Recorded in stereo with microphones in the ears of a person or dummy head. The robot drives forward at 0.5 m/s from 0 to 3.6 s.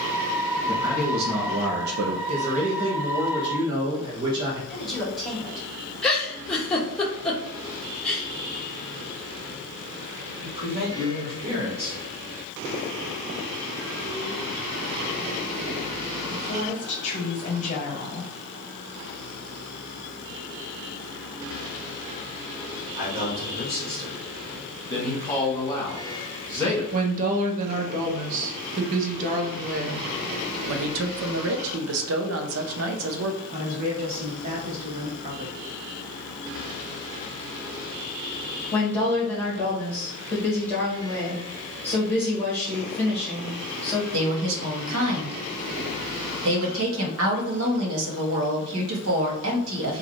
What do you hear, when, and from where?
0.7 s a man speaking: 25° right (ahead or behind), 0.9 m; by 2.2 s 55° right (ahead or behind), 0.5 m
2.3 s a man speaking: 35° right (ahead or behind), 0.6 m; by 4.6 s 20° right (ahead or behind), 1.1 m
4.7 s a woman speaking: 5° left (ahead or behind), 1.8 m
6.0 s a giggle: 5° left (ahead or behind), 1.1 m
10.4 s a man speaking: 25° right (ahead or behind), 1.8 m
16.3 s a woman speaking: 35° left (ahead or behind), 0.9 m
23.0 s a man speaking: 20° right (ahead or behind), 2.0 m
24.9 s a man speaking: 25° left (ahead or behind), 1.8 m
26.9 s a woman speaking: 45° right (ahead or behind), 0.8 m
30.7 s a man speaking: 75° right (ahead or behind), 0.6 m
33.5 s a man speaking: 40° right (ahead or behind), 1.1 m
38.7 s a woman speaking: 10° left (ahead or behind), 1.7 m
44.1 s a woman speaking: 75° right (ahead or behind), 1.3 m